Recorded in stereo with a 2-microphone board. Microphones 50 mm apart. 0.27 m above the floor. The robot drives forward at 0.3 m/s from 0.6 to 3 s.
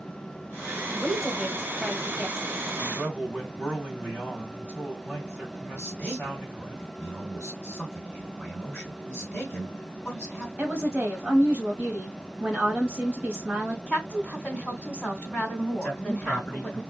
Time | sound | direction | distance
0.9 | a woman speaking | 5° left (ahead or behind) | 1.1 m
2.7 | a man speaking | 30° left (ahead or behind) | 1.8 m
5.7 | a man speaking | 40° left (ahead or behind) | 3 m
10.6 | a woman speaking | 15° right (ahead or behind) | 1.3 m
13.9 | a woman speaking | 40° left (ahead or behind) | 1.4 m
15.8 | a man speaking | 25° left (ahead or behind) | 3.5 m